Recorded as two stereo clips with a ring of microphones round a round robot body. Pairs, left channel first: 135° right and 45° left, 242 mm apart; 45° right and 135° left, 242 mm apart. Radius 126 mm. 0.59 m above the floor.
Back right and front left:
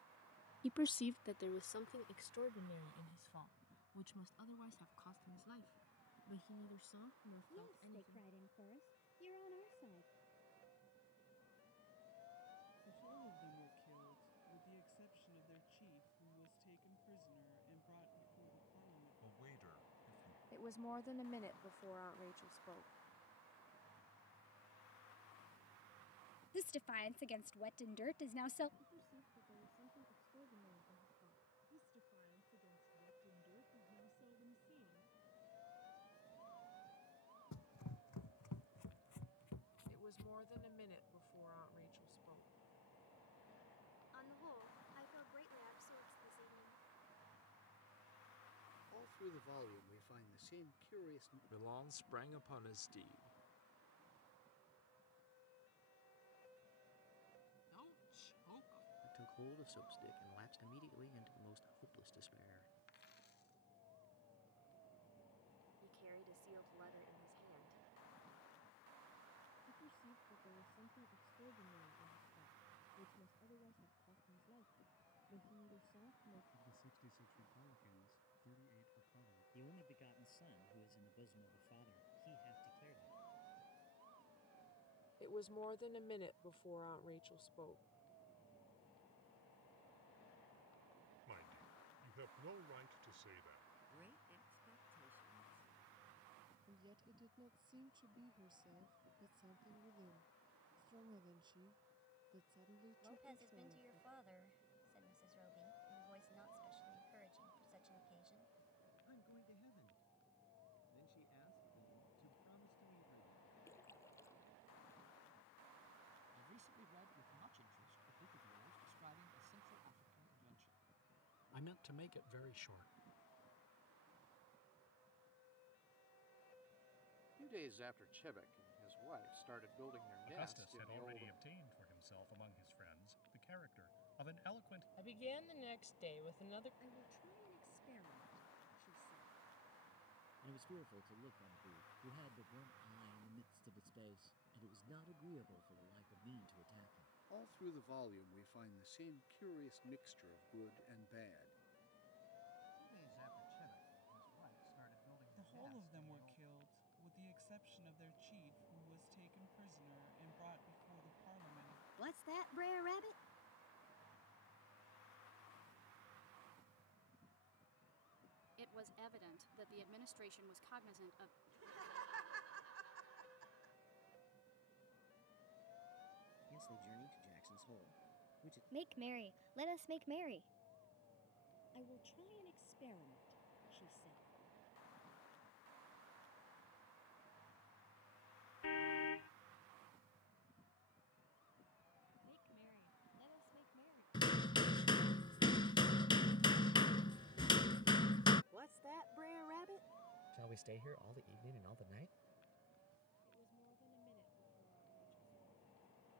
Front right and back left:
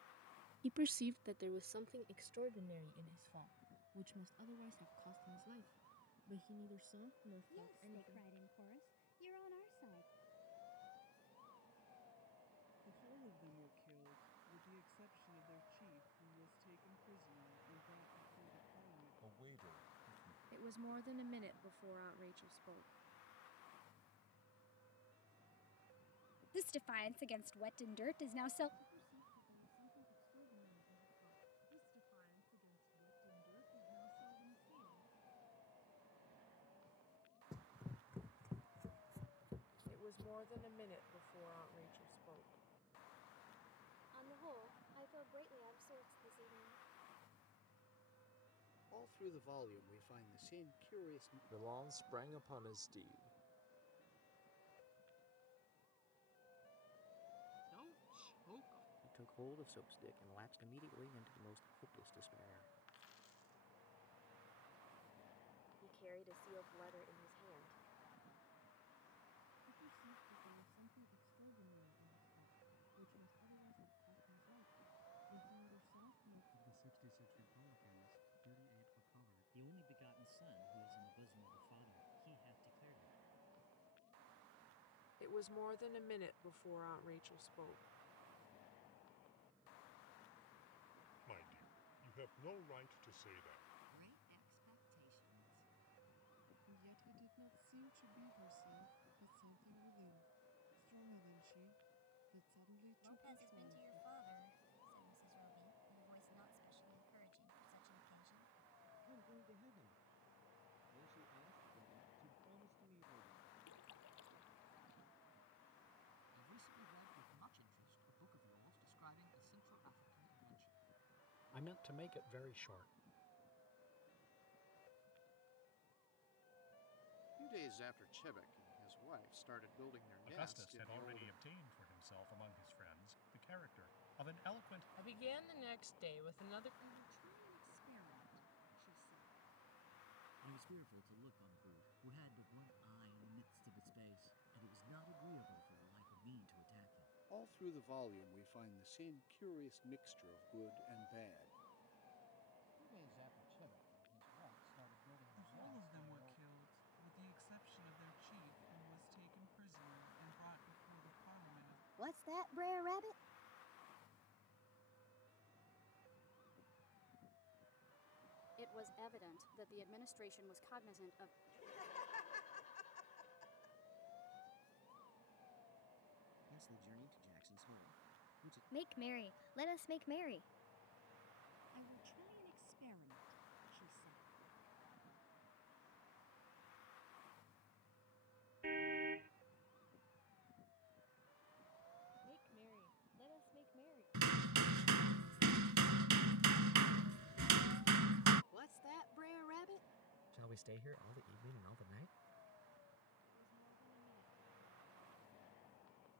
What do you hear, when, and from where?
0.6 s a woman speaking: 120° left; by 8.3 s 165° right
7.5 s a woman speaking: 70° right
12.8 s a woman speaking: 170° right
19.2 s a man speaking: 155° right
20.5 s a woman speaking: 150° left
26.5 s a woman speaking: 90° right
28.8 s a woman speaking: 120° left
31.7 s a woman speaking: 105° left
37.5 s running footsteps: 135° right; by 40.9 s 155° right
39.9 s a woman speaking: 125° right
44.1 s a woman speaking: 155° right
48.9 s a man speaking: 100° right
51.5 s a man speaking: 150° right
57.7 s a woman speaking: 140° right
59.0 s a man speaking: 125° right
62.9 s a dropped coin: 85° right
65.8 s a woman speaking: 40° left
69.7 s a woman speaking: 155° left
76.5 s a man speaking: 170° left
79.5 s a man speaking: 170° left
85.2 s a woman speaking: 65° right
91.3 s a man speaking: 10° left
93.9 s a woman speaking: 130° left
96.7 s a woman speaking: 120° left
103.0 s a woman speaking: 130° left
109.1 s a man speaking: 160° right
113.7 s a splash: 55° right
116.3 s a man speaking: 110° left
121.5 s a man speaking: 130° right
127.4 s a man speaking: 35° right
130.3 s a man speaking: 85° right
135.0 s a woman speaking: 70° right
136.8 s a woman speaking: 165° left
140.4 s a man speaking: 115° left
147.3 s a man speaking: 105° right
152.8 s a man speaking: 155° right
155.4 s a woman speaking: 105° left
162.0 s a woman speaking: 150° right
168.6 s a woman speaking: 35° left
171.5 s laughter: 15° left
176.5 s a man speaking: 165° left
178.7 s a woman speaking: 10° right
181.7 s a woman speaking: 160° left
188.6 s a car horn: 170° right
192.2 s a woman speaking: 130° right
194.1 s hammering: 155° left
198.5 s a woman speaking: 35° right
200.3 s a man speaking: 100° left
203.2 s a woman speaking: 165° left